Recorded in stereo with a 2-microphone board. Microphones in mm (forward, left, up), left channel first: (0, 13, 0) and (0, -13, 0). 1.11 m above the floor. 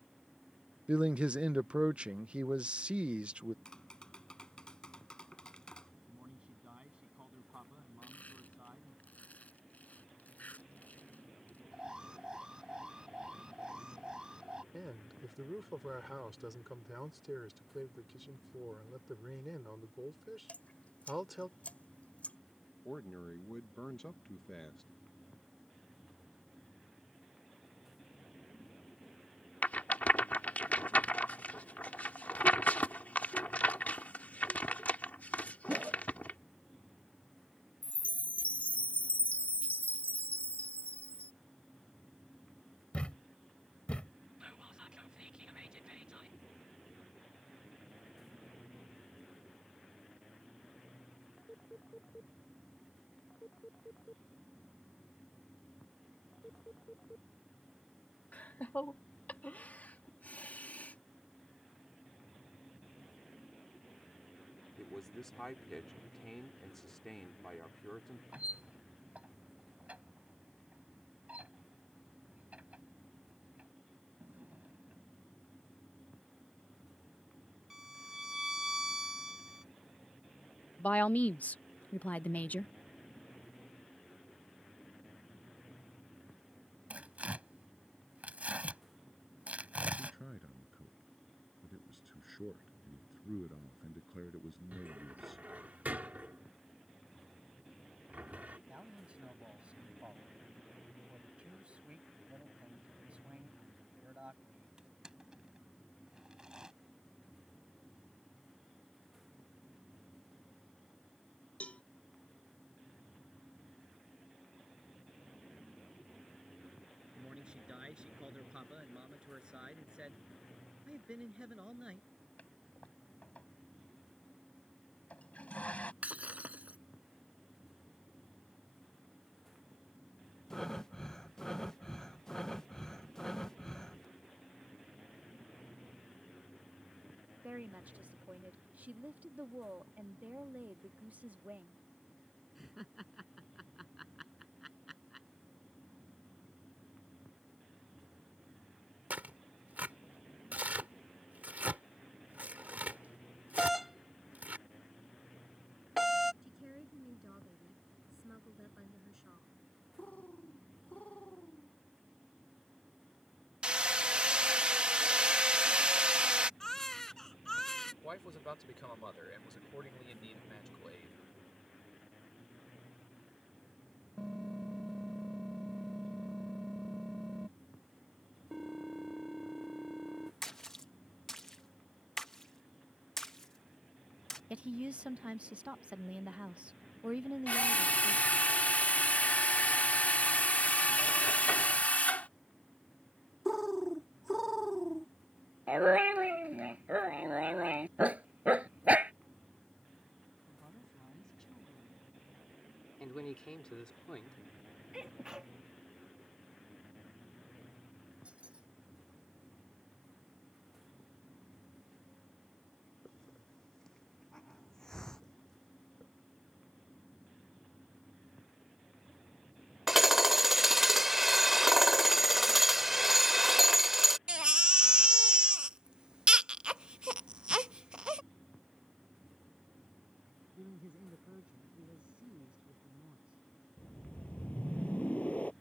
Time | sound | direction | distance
0.9 | a man speaking | 45° right (ahead or behind) | ?
3.6 | tapping | 30° left (ahead or behind) | ?
6.1 | a man speaking | 45° right (ahead or behind) | ?
8.0 | crushing | 70° left (ahead or behind) | ?
11.7 | an alarm | 30° right (ahead or behind) | ?
14.7 | a man speaking | 5° right (ahead or behind) | ?
20.5 | dripping | 55° left (ahead or behind) | ?
22.9 | a man speaking | 15° left (ahead or behind) | ?
29.6 | a rattle | 70° left (ahead or behind) | ?
35.7 | a whoosh | 45° right (ahead or behind) | ?
37.8 | a chime | 70° left (ahead or behind) | ?
42.9 | a thud | 45° left (ahead or behind) | ?
44.4 | whispering | 35° right (ahead or behind) | ?
51.4 | a phone ringing | 20° left (ahead or behind) | ?
58.3 | laughter | 75° left (ahead or behind) | ?
64.8 | a man speaking | 15° left (ahead or behind) | ?
68.3 | a squeak | 60° right (ahead or behind) | ?
74.2 | a drawer | 80° right | ?
77.7 | a violin | 15° right (ahead or behind) | ?
80.8 | a woman speaking | 70° left (ahead or behind) | ?
86.9 | tearing paper | 60° right (ahead or behind) | ?
90.0 | a man speaking | 5° right (ahead or behind) | ?
94.7 | a cupboard door | 85° right | ?
98.7 | a man speaking | 45° right (ahead or behind) | ?
104.8 | crushing | 25° right (ahead or behind) | ?
111.6 | a cowbell | 50° left (ahead or behind) | ?
117.2 | a man speaking | 35° right (ahead or behind) | ?
122.4 | a toilet flushing | 60° left (ahead or behind) | ?
126.0 | breaking glass | 65° right (ahead or behind) | ?
130.5 | breathing | 20° left (ahead or behind) | ?
137.4 | a woman speaking | 75° right (ahead or behind) | ?
142.6 | laughter | 5° right (ahead or behind) | ?
149.1 | tearing paper | 85° right | ?
153.6 | a doorbell | 5° right (ahead or behind) | ?
156.4 | a woman speaking | 15° right (ahead or behind) | ?
160.0 | a bird | 65° left (ahead or behind) | ?
163.6 | hammering | 40° right (ahead or behind) | ?
166.6 | a baby crying | 20° left (ahead or behind) | ?
168.0 | a man speaking | 20° left (ahead or behind) | ?
174.2 | typing on a keyboard | centre (ahead or behind) | ?
180.4 | a splash | 20° left (ahead or behind) | ?
184.5 | a woman speaking | 50° right (ahead or behind) | ?
187.5 | a drill | 70° left (ahead or behind) | ?
193.4 | a bird | 5° right (ahead or behind) | ?
195.7 | a dog barking | 65° right (ahead or behind) | ?
200.5 | a woman speaking | 20° left (ahead or behind) | ?
203.0 | a man speaking | 30° left (ahead or behind) | ?
204.9 | a sneeze | 30° right (ahead or behind) | ?
208.2 | a squeak | 45° right (ahead or behind) | ?
213.1 | a hiss | 20° left (ahead or behind) | ?
219.9 | hammering | 15° right (ahead or behind) | ?
224.3 | a baby crying | 40° right (ahead or behind) | ?
230.6 | a man speaking | 40° right (ahead or behind) | ?
233.8 | a whoosh | 60° left (ahead or behind) | ?